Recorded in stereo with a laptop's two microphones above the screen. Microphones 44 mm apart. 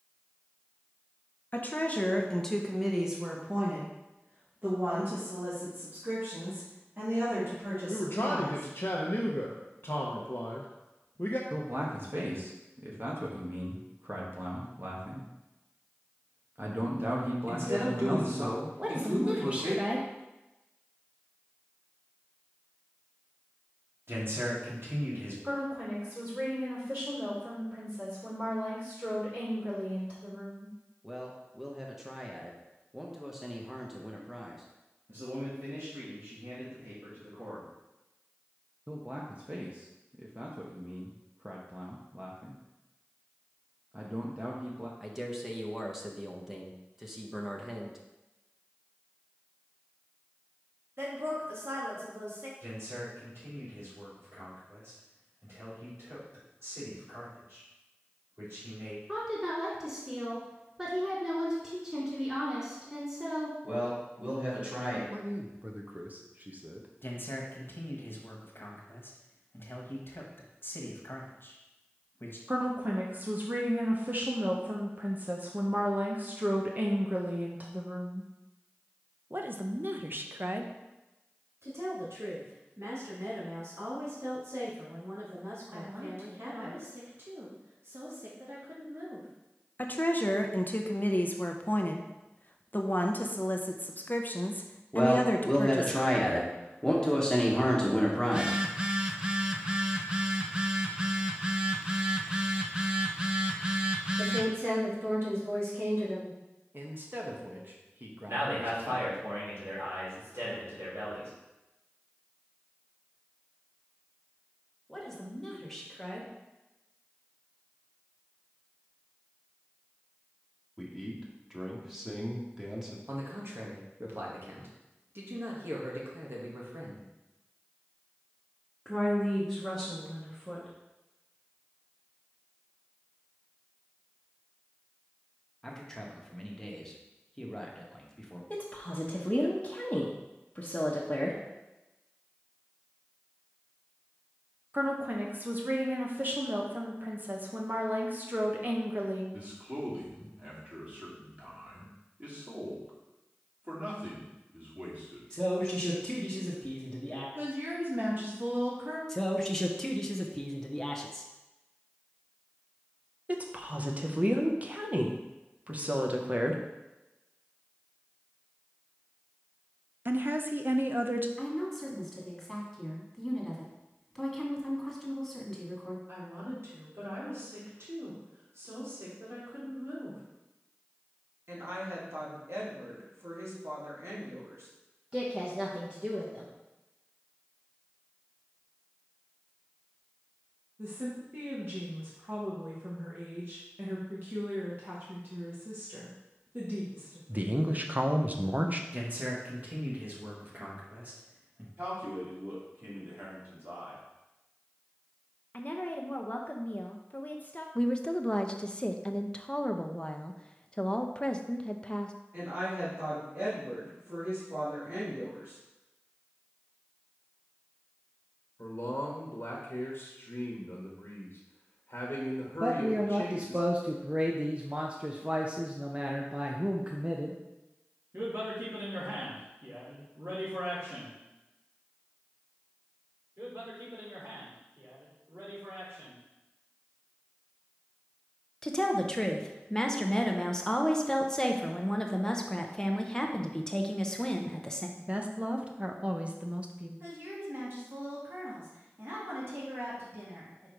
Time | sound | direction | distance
1.5 | a woman speaking | 45° left (ahead or behind) | 0.8 m
7.9 | a man speaking | 60° left (ahead or behind) | 0.7 m
11.5 | a man speaking | 55° right (ahead or behind) | 1.3 m
17.5 | a man speaking | 75° right (ahead or behind) | 2 m
18.8 | a woman speaking | 25° right (ahead or behind) | 1.6 m
24.1 | a man speaking | 65° right (ahead or behind) | 2.5 m
25.4 | a woman speaking | 40° right (ahead or behind) | 3 m
31.0 | a man speaking | 10° right (ahead or behind) | 0.6 m
35.1 | a man speaking | 65° right (ahead or behind) | 1.4 m
38.9 | a man speaking | 30° right (ahead or behind) | 0.8 m
45.0 | a man speaking | 10° right (ahead or behind) | 0.6 m
51.0 | a woman speaking | 65° right (ahead or behind) | 2 m
52.6 | a man speaking | 70° right (ahead or behind) | 3 m
59.1 | a woman speaking | 10° right (ahead or behind) | 3 m
63.6 | a man speaking | 35° right (ahead or behind) | 2.5 m
65.1 | a man speaking | 40° right (ahead or behind) | 0.9 m
67.0 | a man speaking | 55° left (ahead or behind) | 1.3 m
72.5 | a woman speaking | 40° right (ahead or behind) | 0.7 m
79.3 | a woman speaking | 50° right (ahead or behind) | 0.6 m
81.6 | a woman speaking | 80° right | 2.5 m
85.7 | a woman speaking | 65° right (ahead or behind) | 1.2 m
89.8 | a woman speaking | 45° left (ahead or behind) | 0.6 m
94.9 | a man speaking | 20° left (ahead or behind) | 1.2 m
98.2 | a phone buzzing | 20° right (ahead or behind) | 0.7 m
104.2 | a woman speaking | 70° right (ahead or behind) | 2.5 m
106.7 | a man speaking | 50° right (ahead or behind) | 1.3 m
108.3 | a man speaking | 70° right (ahead or behind) | 2.5 m
114.9 | a woman speaking | 5° left (ahead or behind) | 1.1 m
120.8 | a man speaking | 10° right (ahead or behind) | 1.7 m
123.1 | a man speaking | 60° right (ahead or behind) | 1.6 m
128.8 | a woman speaking | 10° right (ahead or behind) | 1.0 m
135.6 | a man speaking | 10° left (ahead or behind) | 0.9 m
138.5 | a woman speaking | 30° left (ahead or behind) | 0.9 m
144.7 | a woman speaking | 45° right (ahead or behind) | 1.2 m
149.3 | a man speaking | 35° right (ahead or behind) | 2.5 m
155.3 | a man speaking | 15° left (ahead or behind) | 0.9 m
157.3 | a woman speaking | 50° right (ahead or behind) | 1.5 m
159.1 | a man speaking | 10° left (ahead or behind) | 0.7 m
163.3 | a woman speaking | 35° right (ahead or behind) | 0.7 m
170.1 | a woman speaking | 50° right (ahead or behind) | 0.6 m
171.4 | a woman speaking | centre (ahead or behind) | 2 m
176.1 | a woman speaking | 70° right (ahead or behind) | 3.5 m
181.5 | a woman speaking | 75° right (ahead or behind) | 1.6 m
185.1 | a woman speaking | 25° right (ahead or behind) | 0.7 m
190.8 | a woman speaking | 50° right (ahead or behind) | 1.0 m
197.3 | a man speaking | 40° right (ahead or behind) | 0.6 m
198.9 | a man speaking | 40° right (ahead or behind) | 0.9 m
201.8 | a man speaking | 55° right (ahead or behind) | 2 m
205.5 | a woman speaking | 40° left (ahead or behind) | 0.6 m
207.8 | a woman speaking | 20° left (ahead or behind) | 0.6 m
212.3 | a woman speaking | 55° right (ahead or behind) | 2.0 m
218.6 | a man speaking | 65° left (ahead or behind) | 1.1 m
222.6 | a man speaking | 25° right (ahead or behind) | 0.6 m
228.1 | a man speaking | 70° right (ahead or behind) | 1.6 m
233.4 | a man speaking | 75° right (ahead or behind) | 3 m
238.6 | a woman speaking | 15° left (ahead or behind) | 0.7 m
245.0 | a woman speaking | 30° right (ahead or behind) | 0.8 m
247.0 | a woman speaking | 60° right (ahead or behind) | 1.8 m